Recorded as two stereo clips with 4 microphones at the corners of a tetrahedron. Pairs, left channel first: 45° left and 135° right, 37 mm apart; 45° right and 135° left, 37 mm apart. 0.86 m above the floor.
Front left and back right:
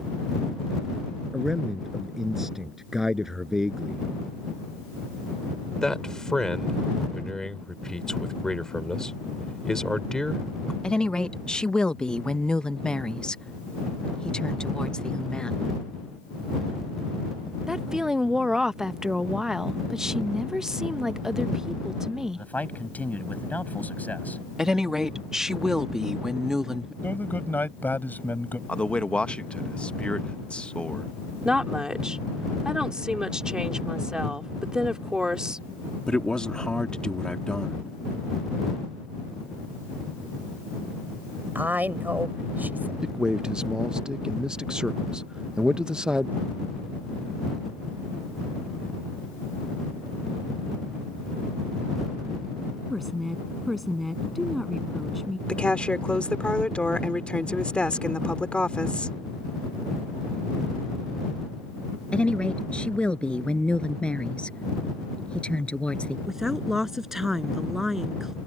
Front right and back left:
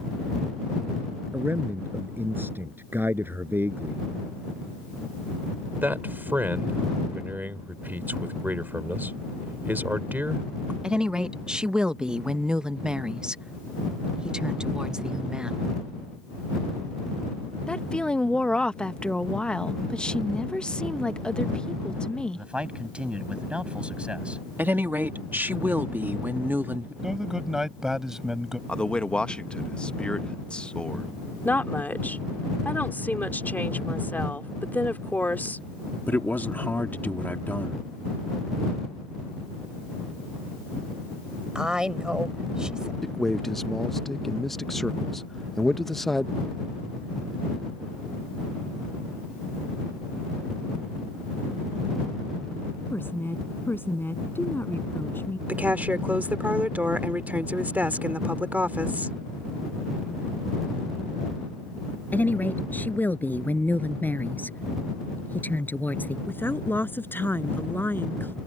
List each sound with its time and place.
1.3 s a man speaking: 145° left
5.8 s a man speaking: 115° left
10.8 s a woman speaking: 90° left
17.7 s a woman speaking: 80° right
22.4 s a man speaking: 75° left
24.6 s a woman speaking: 150° left
27.0 s a man speaking: 60° left
28.7 s a man speaking: 5° left
31.4 s a woman speaking: 70° right
36.1 s a man speaking: 20° right
41.5 s a woman speaking: 155° right
43.0 s a man speaking: 115° right
52.9 s a woman speaking: 45° right
55.5 s a woman speaking: 100° left
62.1 s a woman speaking: 15° right
66.3 s a woman speaking: 60° right